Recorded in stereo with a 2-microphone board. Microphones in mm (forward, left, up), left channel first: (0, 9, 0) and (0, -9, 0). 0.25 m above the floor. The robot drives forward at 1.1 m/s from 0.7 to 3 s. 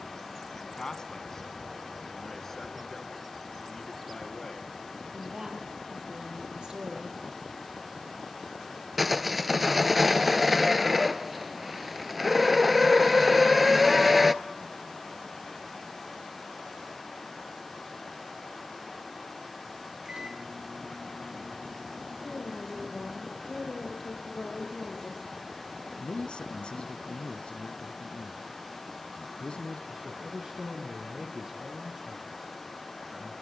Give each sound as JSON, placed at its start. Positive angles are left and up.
{"t": 0.6, "sound": "a man speaking", "side_deg": 35, "distance_m": 2.5}
{"t": 5.1, "sound": "a woman speaking", "side_deg": -45, "distance_m": 7.5}
{"t": 9.0, "sound": "sawing", "side_deg": -5, "distance_m": 0.8}
{"t": 20.1, "sound": "a microwave", "side_deg": -55, "distance_m": 4.5}
{"t": 22.2, "sound": "a woman speaking", "side_deg": 10, "distance_m": 7.5}
{"t": 26.0, "sound": "a man speaking", "side_deg": 65, "distance_m": 2.5}
{"t": 29.9, "sound": "a man speaking", "side_deg": -40, "distance_m": 3.5}